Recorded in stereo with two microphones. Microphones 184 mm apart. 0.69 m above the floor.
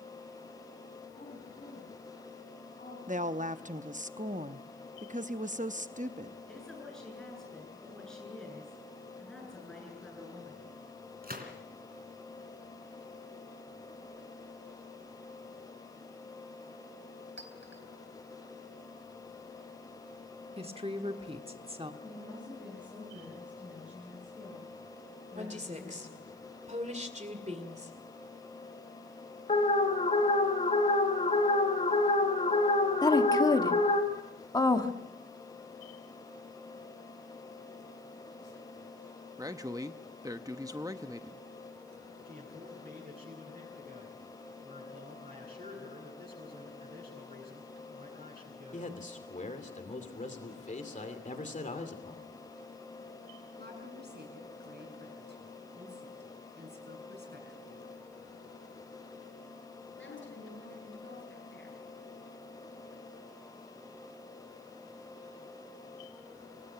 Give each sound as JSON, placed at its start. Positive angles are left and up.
{"t": 1.2, "sound": "a woman speaking", "side_deg": 50, "distance_m": 5.0}
{"t": 3.1, "sound": "a woman speaking", "side_deg": -40, "distance_m": 0.7}
{"t": 6.5, "sound": "a woman speaking", "side_deg": 5, "distance_m": 9.0}
{"t": 11.2, "sound": "a gunshot", "side_deg": -50, "distance_m": 3.0}
{"t": 17.4, "sound": "a clink", "side_deg": 75, "distance_m": 3.5}
{"t": 20.6, "sound": "a woman speaking", "side_deg": -30, "distance_m": 1.3}
{"t": 22.0, "sound": "a woman speaking", "side_deg": -5, "distance_m": 9.5}
{"t": 25.4, "sound": "a woman speaking", "side_deg": -35, "distance_m": 2.0}
{"t": 29.5, "sound": "an alarm", "side_deg": 35, "distance_m": 1.9}
{"t": 33.0, "sound": "a woman speaking", "side_deg": 20, "distance_m": 1.7}
{"t": 39.4, "sound": "a man speaking", "side_deg": -20, "distance_m": 0.7}
{"t": 42.2, "sound": "a man speaking", "side_deg": -45, "distance_m": 7.5}
{"t": 48.7, "sound": "a man speaking", "side_deg": 40, "distance_m": 2.5}
{"t": 53.6, "sound": "a woman speaking", "side_deg": -60, "distance_m": 6.0}
{"t": 60.0, "sound": "a woman speaking", "side_deg": 80, "distance_m": 10.0}